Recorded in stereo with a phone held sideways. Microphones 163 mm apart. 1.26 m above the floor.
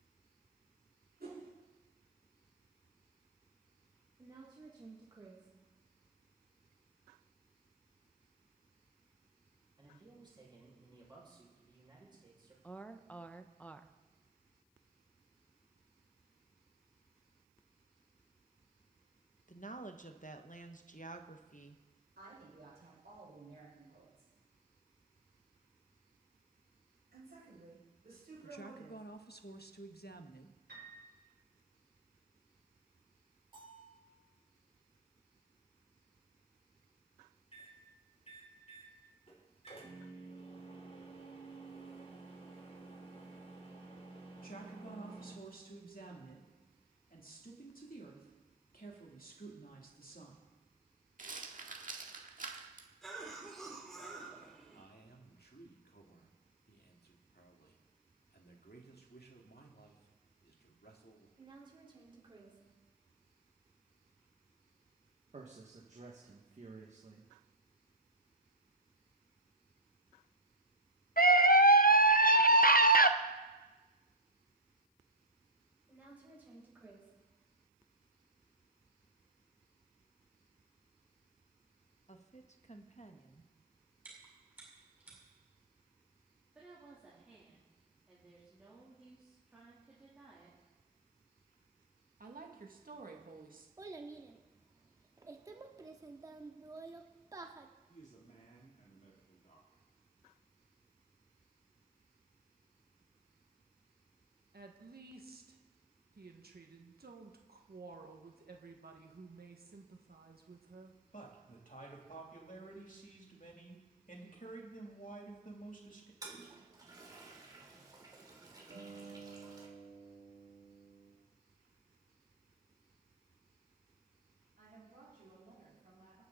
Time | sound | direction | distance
1.2 | a whoosh | 75° right (ahead or behind) | 8 m
4.2 | a woman speaking | 25° right (ahead or behind) | 1.8 m
9.8 | a man speaking | 30° right (ahead or behind) | 5.5 m
12.6 | a woman speaking | 10° left (ahead or behind) | 0.9 m
19.5 | a woman speaking | 55° left (ahead or behind) | 0.9 m
22.2 | a woman speaking | 80° right | 4.5 m
27.1 | a woman speaking | 80° right | 6 m
28.4 | a woman speaking | 85° left | 1.2 m
30.7 | a piano | 85° right | 6 m
33.5 | a bell | 30° right (ahead or behind) | 5 m
37.5 | a microwave | 40° left (ahead or behind) | 4 m
44.4 | a woman speaking | 60° left (ahead or behind) | 3 m
51.2 | a rattle | 55° right (ahead or behind) | 1.6 m
53.0 | a cough | centre (ahead or behind) | 3.5 m
54.7 | a man speaking | 80° left | 2 m
61.4 | a woman speaking | 30° right (ahead or behind) | 4 m
65.3 | a man speaking | 45° right (ahead or behind) | 1.6 m
71.2 | a scream | 65° left (ahead or behind) | 0.9 m
75.9 | a woman speaking | 10° right (ahead or behind) | 7 m
82.1 | a woman speaking | 45° left (ahead or behind) | 1.2 m
84.0 | chewing | 10° right (ahead or behind) | 5.5 m
86.5 | a woman speaking | 10° right (ahead or behind) | 3 m
92.2 | a woman speaking | 60° right (ahead or behind) | 2.0 m
93.8 | a child speaking | 20° right (ahead or behind) | 1.2 m
97.9 | a man speaking | 50° left (ahead or behind) | 3 m
104.5 | a woman speaking | 75° right (ahead or behind) | 1.5 m
111.1 | a man speaking | 55° left (ahead or behind) | 3 m
116.2 | a toilet flushing | 25° right (ahead or behind) | 2.5 m
118.7 | a guitar | 80° right | 4 m
124.6 | a woman speaking | 60° right (ahead or behind) | 8.5 m